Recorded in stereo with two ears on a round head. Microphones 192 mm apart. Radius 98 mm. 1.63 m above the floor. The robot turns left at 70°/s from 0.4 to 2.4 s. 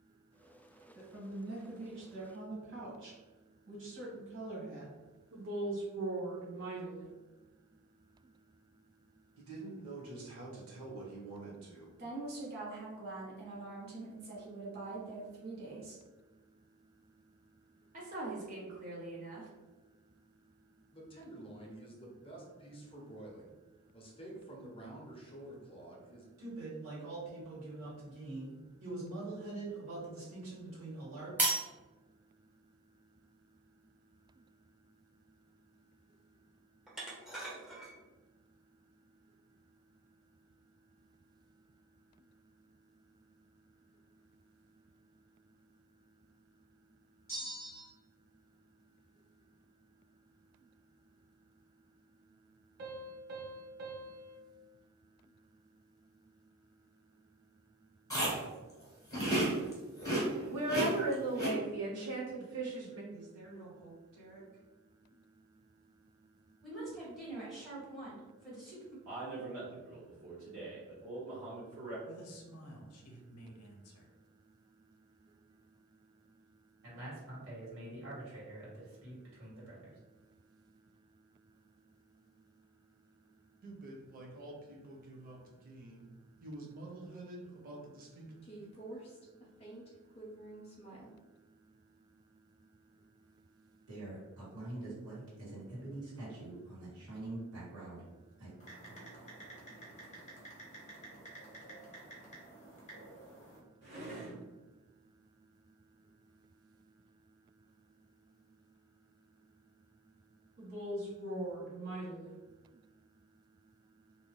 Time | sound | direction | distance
0.9 | a woman speaking | 10° right | 1.6 m
5.3 | a woman speaking | 65° right (ahead or behind) | 0.6 m
9.4 | a man speaking | 75° right (ahead or behind) | 1.3 m
12.0 | a woman speaking | 50° right (ahead or behind) | 1.1 m
17.9 | a woman speaking | 35° right (ahead or behind) | 0.9 m
20.9 | a man speaking | 25° left (ahead or behind) | 0.6 m
26.4 | a man speaking | 65° right (ahead or behind) | 1.7 m
31.4 | breaking glass | 10° right (ahead or behind) | 1.0 m
36.9 | dishes clattering | centre (ahead or behind) | 0.6 m
47.3 | a bell | 15° left (ahead or behind) | 1.7 m
52.8 | a piano | 60° right (ahead or behind) | 0.8 m
58.1 | chewing | 15° left (ahead or behind) | 1.5 m
60.5 | a woman speaking | 75° right (ahead or behind) | 1.4 m
63.1 | a woman speaking | 40° right (ahead or behind) | 1.1 m
66.6 | a woman speaking | centre (ahead or behind) | 1.3 m
69.0 | a man speaking | 70° right (ahead or behind) | 1.1 m
72.1 | a man speaking | 80° left | 0.6 m
76.8 | a man speaking | 65° right (ahead or behind) | 1.7 m
83.6 | a man speaking | 40° right (ahead or behind) | 0.8 m
88.4 | a woman speaking | 25° left (ahead or behind) | 0.9 m
93.9 | a man speaking | 60° right (ahead or behind) | 1.9 m
98.6 | typing on a keyboard | 35° left (ahead or behind) | 0.7 m
103.8 | a drawer | 35° right (ahead or behind) | 1.6 m
110.6 | a woman speaking | 70° right (ahead or behind) | 1.9 m